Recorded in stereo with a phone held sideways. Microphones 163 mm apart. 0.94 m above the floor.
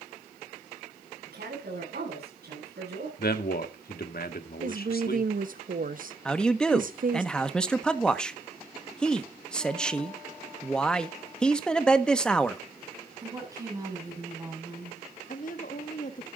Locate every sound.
1.3 s a woman speaking: 70° right (ahead or behind), 8.5 m
3.2 s a man speaking: 70° left (ahead or behind), 1.6 m
4.6 s a woman speaking: 60° right (ahead or behind), 0.9 m
6.2 s a man speaking: 5° left (ahead or behind), 1.2 m
13.2 s a woman speaking: 20° right (ahead or behind), 6 m
15.3 s a woman speaking: 55° left (ahead or behind), 1.4 m